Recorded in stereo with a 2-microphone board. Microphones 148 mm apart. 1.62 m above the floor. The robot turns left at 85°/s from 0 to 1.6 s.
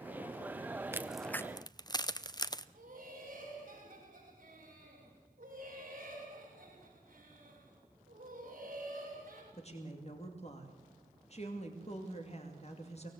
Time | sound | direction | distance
0.9 | a crack | 15° right (ahead or behind) | 0.6 m
2.8 | laughter | 60° right (ahead or behind) | 6 m
9.5 | a woman speaking | 45° left (ahead or behind) | 2.5 m